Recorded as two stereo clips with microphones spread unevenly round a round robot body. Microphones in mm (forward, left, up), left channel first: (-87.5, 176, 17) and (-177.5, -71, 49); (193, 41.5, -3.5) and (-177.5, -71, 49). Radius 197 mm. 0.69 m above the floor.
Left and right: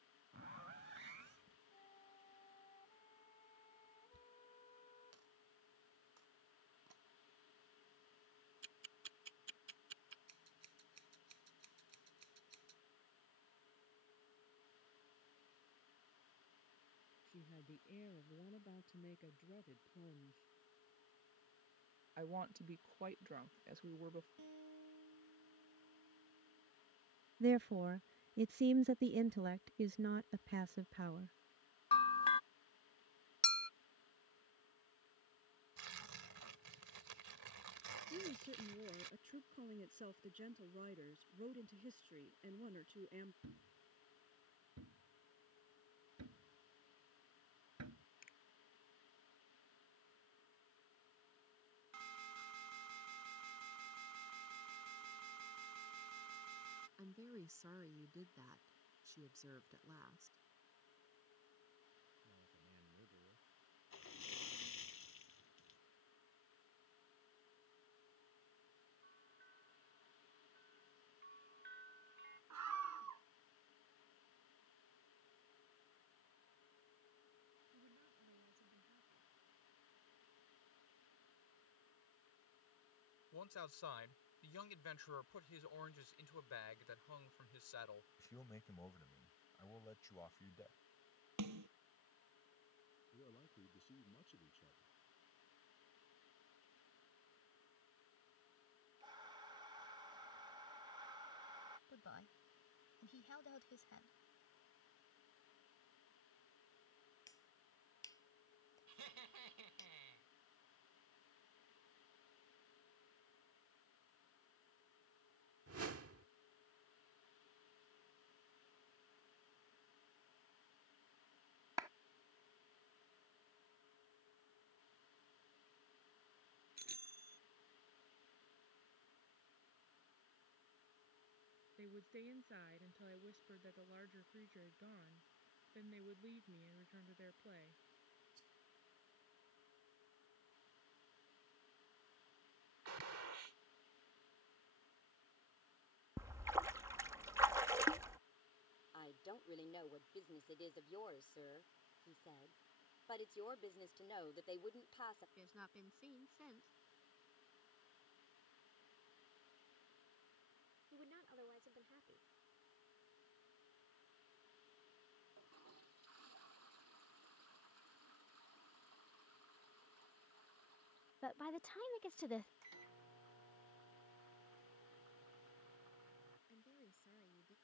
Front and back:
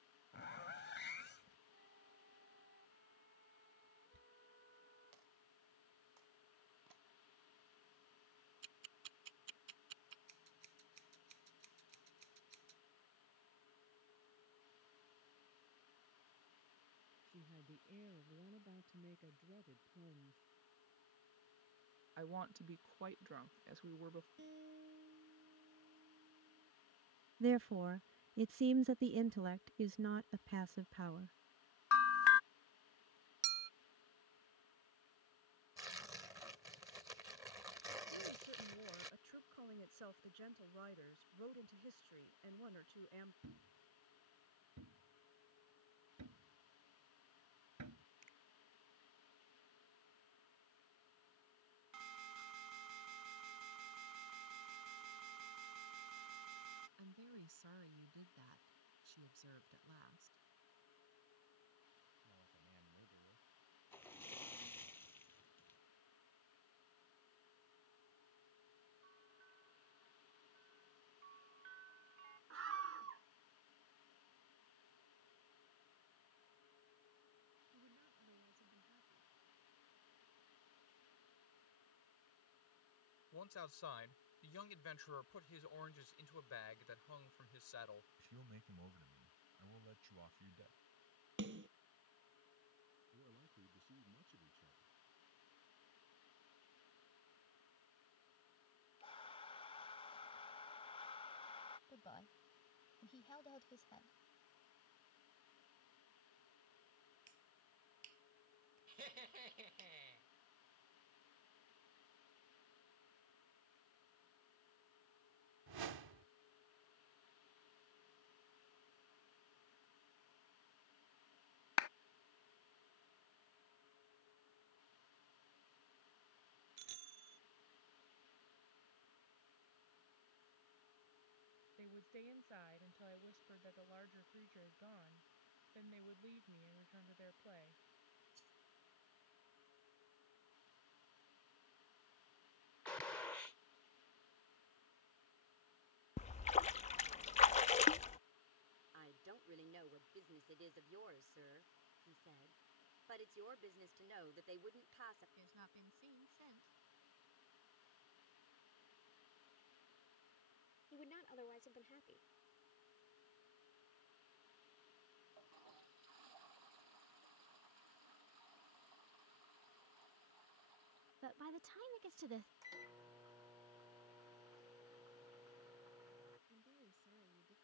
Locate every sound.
0.3 s a zipper: 45° right
1.7 s a flute: 135° left
4.1 s a dropped coin: 130° right
6.9 s a pop: 120° right
8.6 s ticking: 135° right
10.3 s scissors: 120° right
17.3 s a woman speaking: 125° left
22.2 s a woman speaking: 130° right
24.4 s a guitar: 100° right
27.4 s a woman speaking: 120° right
31.9 s a bell: 20° left
33.4 s a clink: 155° left
35.8 s tearing paper: 80° right
38.1 s a woman speaking: 170° right
43.4 s a thud: 120° right
48.2 s a finger snap: 125° left
51.9 s an alarm: 120° right
57.0 s a woman speaking: 170° left
62.2 s a man speaking: 130° right
63.9 s a splash: 100° left
69.0 s a bell: 155° right
72.5 s a scream: 110° right
77.7 s a woman speaking: 115° right
83.3 s a man speaking: 65° left
88.2 s a man speaking: 150° left
91.4 s a snare drum: 105° right
93.1 s a man speaking: 135° left
99.0 s breathing: 35° right
101.9 s a woman speaking: 95° left
107.3 s a finger snap: 145° left
108.9 s laughter: 95° right
115.7 s a whoosh: 135° right
121.8 s a clap: 30° right
126.8 s a bicycle bell: 160° right
131.8 s a woman speaking: 155° right
138.3 s a rattle: 90° right
142.8 s a gunshot: 65° right
146.2 s a splash: 30° right
148.9 s a woman speaking: 140° left
155.4 s a woman speaking: 165° left
160.9 s a woman speaking: 50° right
165.4 s a toilet flushing: 130° right
171.2 s a woman speaking: 145° left
172.6 s a microwave: 80° right
176.5 s a woman speaking: 125° left